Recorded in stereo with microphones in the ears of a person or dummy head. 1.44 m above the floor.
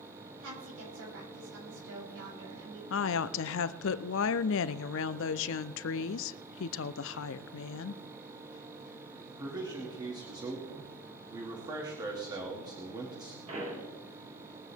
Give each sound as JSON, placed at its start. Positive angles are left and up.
{"t": 0.4, "sound": "a woman speaking", "side_deg": -85, "distance_m": 7.5}
{"t": 2.9, "sound": "a woman speaking", "side_deg": 65, "distance_m": 0.6}
{"t": 9.3, "sound": "a man speaking", "side_deg": -20, "distance_m": 2.0}
{"t": 13.5, "sound": "a pop", "side_deg": -40, "distance_m": 5.5}